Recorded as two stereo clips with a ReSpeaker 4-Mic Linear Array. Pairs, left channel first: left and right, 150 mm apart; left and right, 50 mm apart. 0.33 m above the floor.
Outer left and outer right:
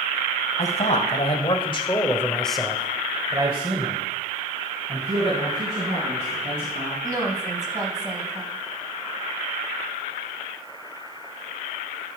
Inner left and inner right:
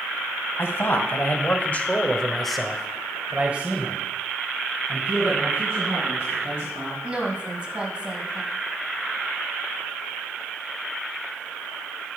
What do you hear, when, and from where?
0.6 s a man speaking: 55° left (ahead or behind), 2 m; by 6.9 s 55° right (ahead or behind), 4.5 m
7.0 s a woman speaking: 25° right (ahead or behind), 2.5 m